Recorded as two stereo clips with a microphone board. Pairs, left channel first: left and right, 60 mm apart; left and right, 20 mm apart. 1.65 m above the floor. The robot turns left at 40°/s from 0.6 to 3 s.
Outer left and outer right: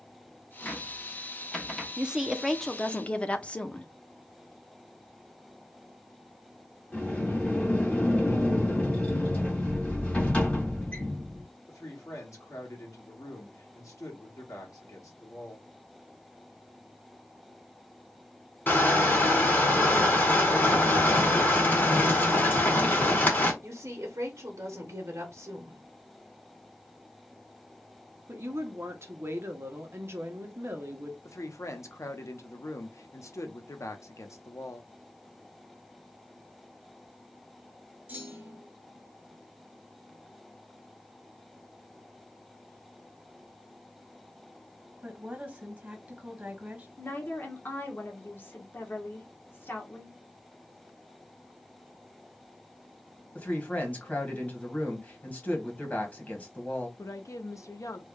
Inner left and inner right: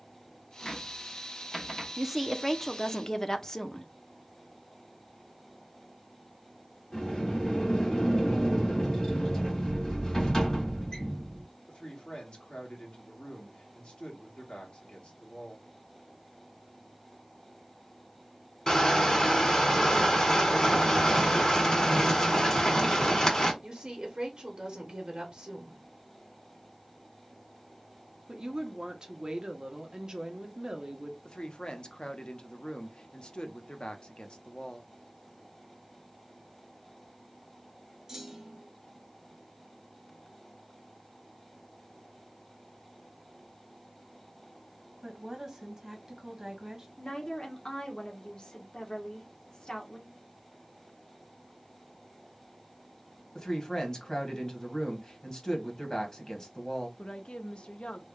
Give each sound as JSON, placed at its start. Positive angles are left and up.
{"t": 0.6, "sound": "a cupboard door", "side_deg": 30, "distance_m": 1.1}
{"t": 2.0, "sound": "a woman speaking", "azimuth_deg": -160, "distance_m": 0.6}
{"t": 6.9, "sound": "a sliding door", "side_deg": 30, "distance_m": 1.7}
{"t": 11.7, "sound": "a woman speaking", "side_deg": 70, "distance_m": 1.7}
{"t": 18.7, "sound": "crushing", "side_deg": 35, "distance_m": 1.7}
{"t": 23.6, "sound": "a woman speaking", "side_deg": -65, "distance_m": 1.0}
{"t": 28.3, "sound": "a woman speaking", "side_deg": -45, "distance_m": 0.7}
{"t": 31.2, "sound": "a woman speaking", "side_deg": 60, "distance_m": 0.7}
{"t": 38.1, "sound": "a clunk", "side_deg": -25, "distance_m": 1.6}
{"t": 45.0, "sound": "a woman speaking", "side_deg": -25, "distance_m": 1.3}
{"t": 47.0, "sound": "a woman speaking", "side_deg": 40, "distance_m": 1.1}
{"t": 53.4, "sound": "a woman speaking", "side_deg": 30, "distance_m": 1.3}
{"t": 57.0, "sound": "a woman speaking", "side_deg": 65, "distance_m": 0.5}